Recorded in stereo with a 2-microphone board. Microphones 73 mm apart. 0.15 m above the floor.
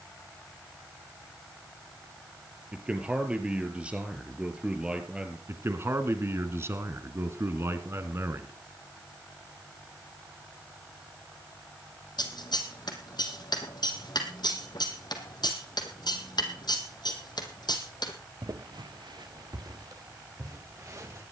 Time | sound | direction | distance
2.7 | a man speaking | 15° right (ahead or behind) | 2.5 m
5.5 | a man speaking | 35° right (ahead or behind) | 1.7 m
12.2 | scissors | 75° left (ahead or behind) | 2.5 m
18.4 | footsteps | 50° right (ahead or behind) | 1.2 m